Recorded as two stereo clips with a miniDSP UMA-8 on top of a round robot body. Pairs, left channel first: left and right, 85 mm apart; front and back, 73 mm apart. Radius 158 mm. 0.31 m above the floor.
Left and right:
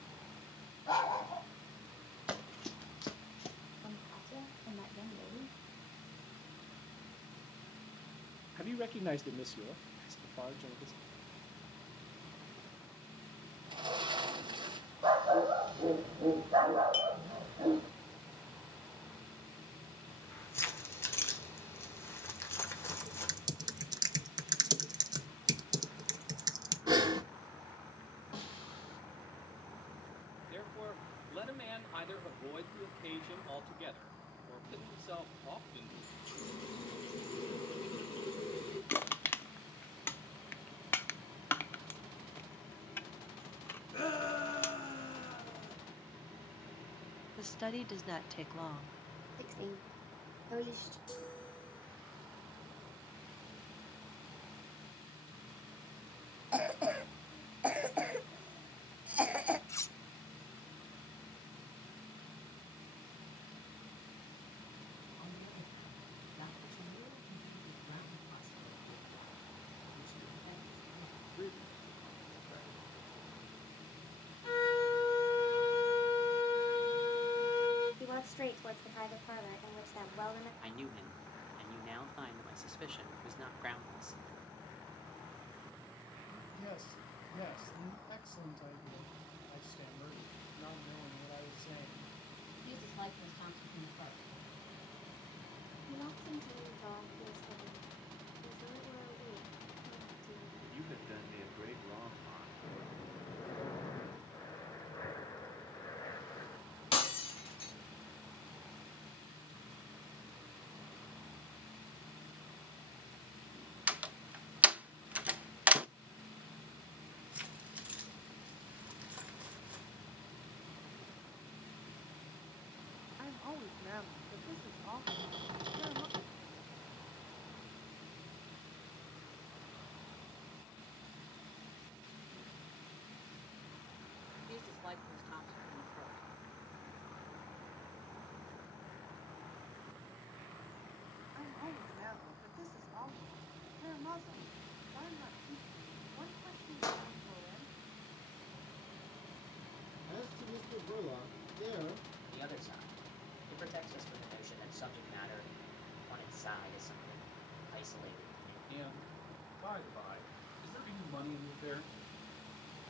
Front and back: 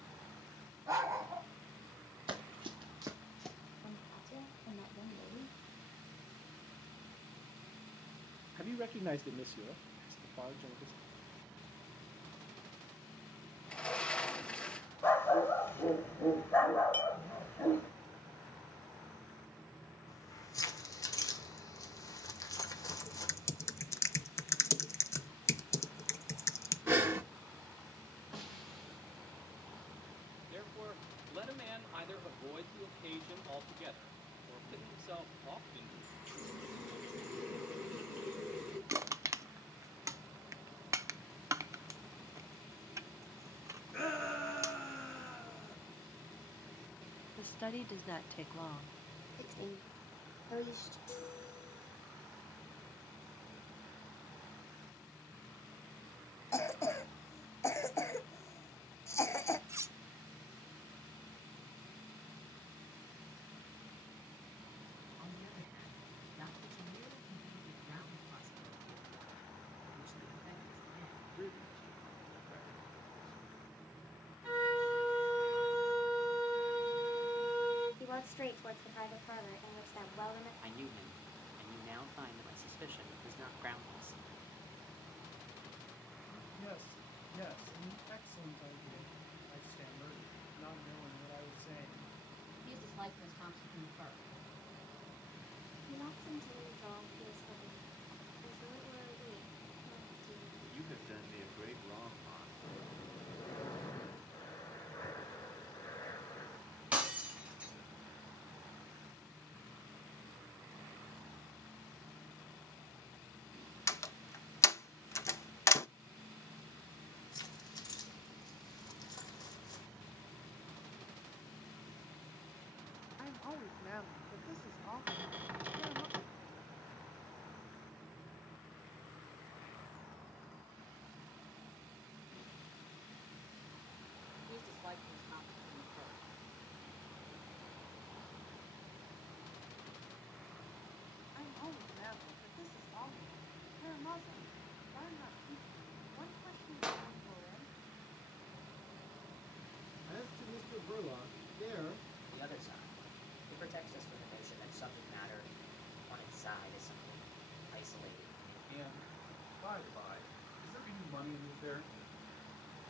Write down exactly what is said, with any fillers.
Have you recognized it, monsieur? Asked the barge on his... Therefore, let a man either avoid the occasion altogether, or put himself often to The study does not take long. sixteen. Polished. On the other hand, that which merely contains the ground possibility of life, which depends not really upon its predicate location or He walked straight towards the private parlor in which that well-remembered... I knew him, and you now find that my suspicion was not groundless. Yes, yes, an excellent idea, I stammered, not knowing what I was saying. He's as like Constance from the first. He walks until his jaw feels heavy, as though it were a weight held dear. But you have done me a great wrong, Ma. I'm always manly, but this is awful. He's as like Constance from the first. I'm always manly, but this is awful. Karamazov, if I am not keeping you, one question may I throw in? As to Mister Verloc, there... On the other side, it protects us from the notion that subject matter on its side is something isolated and in... And, by the by, is there any money in the affair?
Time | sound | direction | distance
0.9 | a dog barking | 125° left | 2.0 m
2.3 | running footsteps | 170° right | 1.0 m
3.8 | a woman speaking | 20° left | 1.9 m
8.6 | a man speaking | straight behind | 0.9 m
13.6 | a sliding door | 75° right | 0.6 m
15.0 | a dog barking | 60° right | 1.1 m
16.9 | a clink | 65° left | 1.4 m
20.1 | keys jangling | 30° left | 1.2 m
22.9 | typing on a keyboard | 50° right | 0.6 m
26.9 | breathing | 125° right | 1.2 m
28.3 | a snare drum | 90° left | 3 m
30.5 | a man speaking | 130° left | 1.6 m
36.0 | a running tap | 105° left | 3 m
38.9 | crushing | 145° left | 0.6 m
43.9 | a shout | 85° left | 5 m
47.4 | a woman speaking | 15° left | 0.9 m
49.4 | a woman speaking | 35° right | 1.8 m
51.1 | a chime | 55° left | 1.9 m
56.5 | a cough | 25° right | 1.0 m
59.7 | cutlery clinking | 140° left | 0.6 m
65.2 | a man speaking | 105° left | 5.5 m
71.3 | a man speaking | 75° left | 1.3 m
74.4 | a violin | 105° left | 5 m
78.0 | a woman speaking | 45° left | 1.7 m
80.6 | a man speaking | 165° right | 1.5 m
86.3 | a man speaking | 65° left | 2.5 m
92.7 | a woman speaking | 110° left | 5 m
95.9 | a woman speaking | 80° left | 1.8 m
100.6 | a man speaking | 110° right | 1.6 m
102.6 | breathing | 50° left | 1.8 m
106.9 | breaking glass | 105° left | 1.7 m
113.9 | a door slam | 25° right | 0.8 m
116.9 | keys jangling | 20° right | 1.4 m
123.2 | a woman speaking | 65° right | 0.9 m
125.1 | a cupboard door | 115° right | 0.7 m
134.5 | a woman speaking | 165° right | 1.5 m
141.3 | a woman speaking | 45° right | 1.7 m
146.8 | an explosion | 105° left | 1.4 m
150.1 | a man speaking | 105° left | 5 m
152.2 | a man speaking | 45° left | 3 m
158.7 | a man speaking | 55° left | 3 m